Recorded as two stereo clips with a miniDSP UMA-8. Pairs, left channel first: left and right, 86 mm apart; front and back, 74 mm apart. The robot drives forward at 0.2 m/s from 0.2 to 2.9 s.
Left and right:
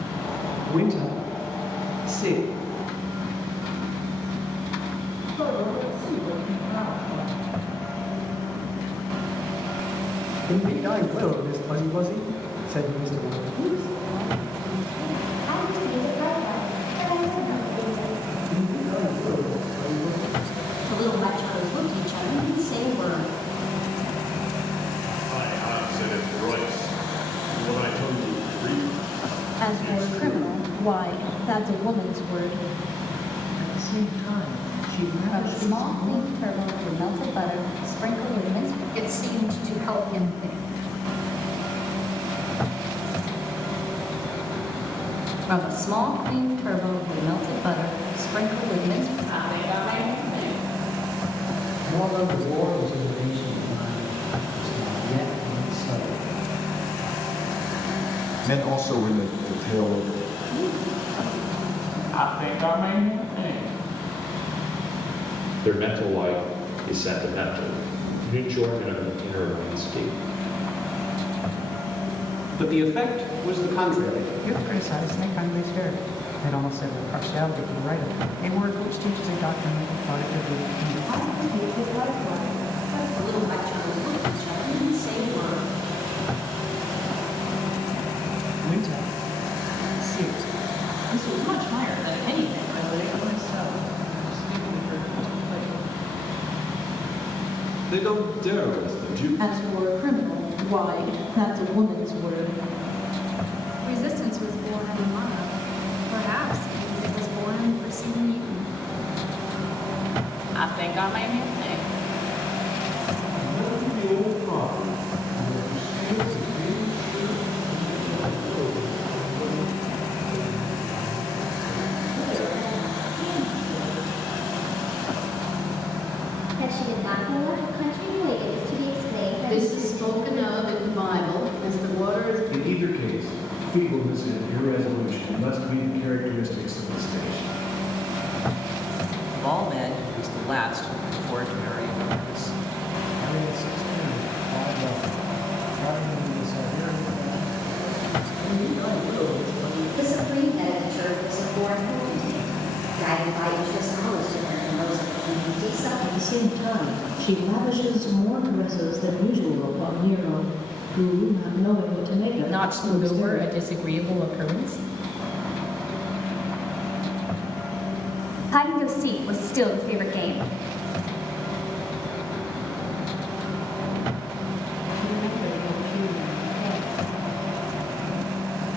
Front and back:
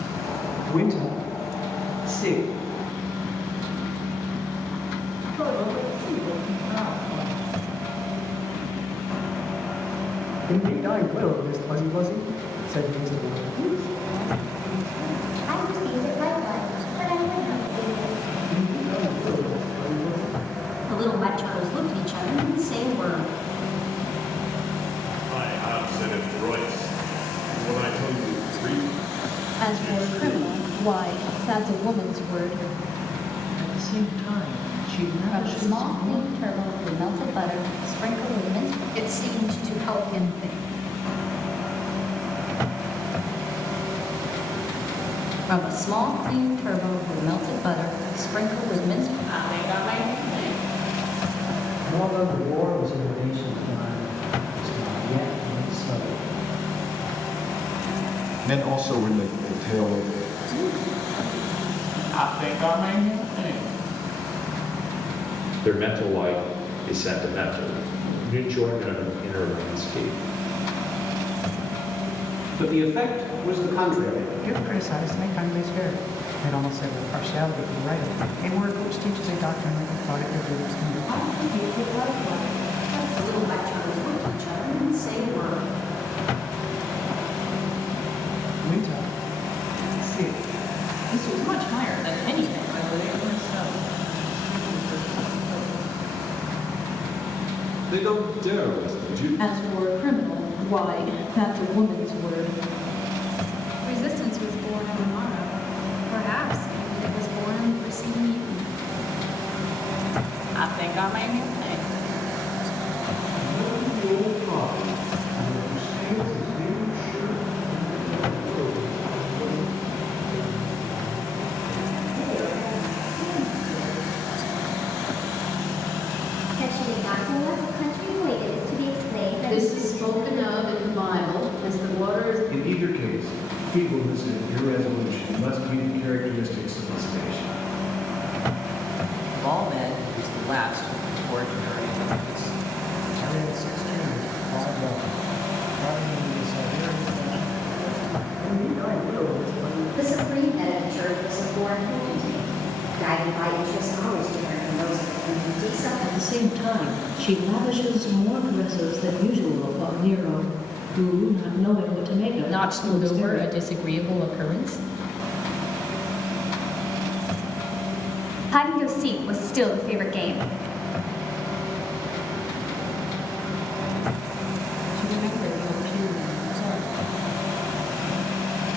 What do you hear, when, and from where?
0.7 s a woman speaking: 60° right, 1.9 m; by 2.4 s 70° right, 1.8 m
5.4 s a man speaking: 120° left, 3 m
10.5 s a man speaking: 140° right, 1.0 m
13.5 s a woman speaking: 160° right, 1.3 m
15.5 s a woman speaking: 130° left, 4.5 m
18.5 s a man speaking: 140° right, 1.9 m
20.9 s a woman speaking: 110° left, 2.5 m
25.3 s a man speaking: 145° left, 3 m
29.6 s a woman speaking: 95° left, 1.0 m
33.6 s a woman speaking: 80° left, 1.2 m
35.3 s a woman speaking: 120° left, 1.1 m
38.9 s a woman speaking: 95° right, 1.1 m
45.5 s a woman speaking: 105° right, 1.3 m
49.3 s a woman speaking: 105° right, 3 m
51.9 s a man speaking: 175° right, 4 m
58.4 s a man speaking: 125° left, 1.1 m
60.5 s a woman speaking: 165° left, 2.5 m
62.1 s a woman speaking: 95° left, 1.2 m
65.7 s a man speaking: 105° right, 3 m
72.6 s a man speaking: straight behind, 1.4 m
74.4 s a man speaking: 90° left, 1.0 m
81.1 s a woman speaking: 55° right, 1.7 m
83.2 s a woman speaking: 125° right, 4 m
88.6 s a woman speaking: straight ahead, 1.0 m
91.1 s a woman speaking: 65° right, 1.9 m
92.7 s a woman speaking: 125° right, 3 m
97.9 s a man speaking: 165° left, 2 m
99.4 s a woman speaking: 70° right, 1.7 m
103.8 s a woman speaking: 85° right, 1.4 m
110.5 s a woman speaking: straight behind, 0.9 m
113.4 s a man speaking: 150° left, 2 m
117.7 s a man speaking: 115° right, 4 m
122.1 s a woman speaking: 175° right, 1.7 m
126.6 s a woman speaking: 60° right, 2.5 m
129.4 s a woman speaking: 165° left, 2.5 m
132.5 s a man speaking: 140° left, 4 m
139.3 s a man speaking: 175° right, 1.2 m
143.1 s a man speaking: 100° left, 2 m
148.4 s a man speaking: 135° left, 2.5 m
150.0 s a woman speaking: 125° right, 3 m
156.0 s a woman speaking: 110° left, 3 m
162.5 s a woman speaking: 75° right, 1.0 m
168.5 s a woman speaking: 90° left, 1.0 m
174.9 s a woman speaking: 120° left, 1.4 m